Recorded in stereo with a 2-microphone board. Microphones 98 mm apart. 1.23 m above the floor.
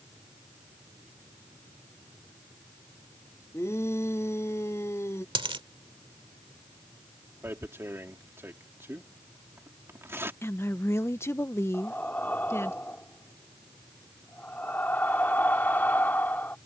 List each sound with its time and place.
3.5 s a shout: 25° left (ahead or behind)
5.3 s a dropped coin: 55° right (ahead or behind)
7.4 s tearing paper: 25° right (ahead or behind)
10.4 s a woman speaking: 25° left (ahead or behind)
11.7 s breathing: 20° left (ahead or behind)